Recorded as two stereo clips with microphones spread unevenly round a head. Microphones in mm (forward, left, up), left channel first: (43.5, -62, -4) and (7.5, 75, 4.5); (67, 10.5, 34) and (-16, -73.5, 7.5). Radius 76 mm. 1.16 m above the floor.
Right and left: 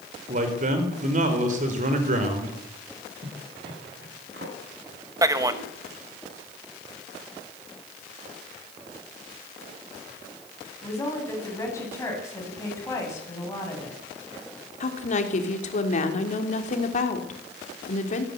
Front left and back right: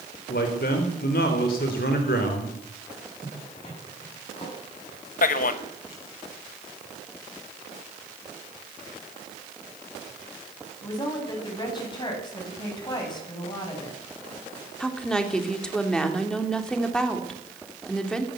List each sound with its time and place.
0.3 s a man speaking: 70° left, 4 m
3.2 s a zipper: 100° left, 8.5 m
5.2 s a man speaking: 35° left, 1.5 m
10.8 s a woman speaking: 5° right, 8.5 m
14.8 s a woman speaking: 40° right, 3.5 m